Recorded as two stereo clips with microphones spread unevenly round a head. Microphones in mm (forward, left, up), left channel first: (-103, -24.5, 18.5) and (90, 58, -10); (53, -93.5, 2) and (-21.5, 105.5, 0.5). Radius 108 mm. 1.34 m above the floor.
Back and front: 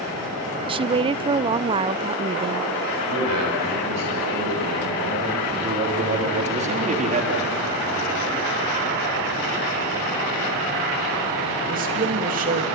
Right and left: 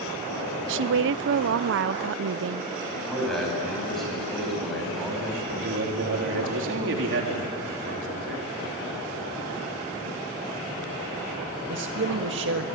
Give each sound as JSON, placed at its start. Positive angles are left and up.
{"t": 0.7, "sound": "a woman speaking", "azimuth_deg": 85, "distance_m": 0.6}
{"t": 2.9, "sound": "a man speaking", "azimuth_deg": 20, "distance_m": 9.5}
{"t": 5.5, "sound": "a man speaking", "azimuth_deg": 80, "distance_m": 3.5}
{"t": 11.7, "sound": "a man speaking", "azimuth_deg": 75, "distance_m": 1.6}